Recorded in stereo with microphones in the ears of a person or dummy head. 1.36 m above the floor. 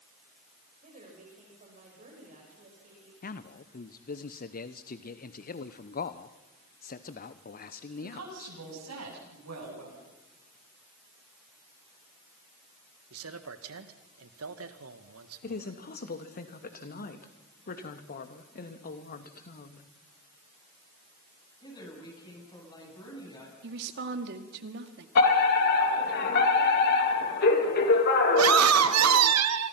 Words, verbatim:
Hannibal, whose business it is to get into Italy from Gaul, sets about blasting the Alps. Constable said, well, well. We set up our tent and felt at home once more. It is impossible to think of it tonight, returned Barbara in an alarmed tone. Hither we came from Liburnia. He responded to nothing.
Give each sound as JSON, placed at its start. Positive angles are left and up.
{"t": 0.8, "sound": "a woman speaking", "side_deg": -50, "distance_m": 6.0}
{"t": 3.2, "sound": "a man speaking", "side_deg": 35, "distance_m": 0.9}
{"t": 8.0, "sound": "a woman speaking", "side_deg": -85, "distance_m": 8.5}
{"t": 13.1, "sound": "a man speaking", "side_deg": -75, "distance_m": 1.7}
{"t": 15.4, "sound": "a woman speaking", "side_deg": 40, "distance_m": 2.0}
{"t": 21.6, "sound": "a woman speaking", "side_deg": 30, "distance_m": 9.5}
{"t": 23.6, "sound": "a woman speaking", "side_deg": -50, "distance_m": 2.0}
{"t": 25.2, "sound": "a fire alarm", "side_deg": 55, "distance_m": 3.5}
{"t": 28.4, "sound": "a scream", "side_deg": -85, "distance_m": 0.8}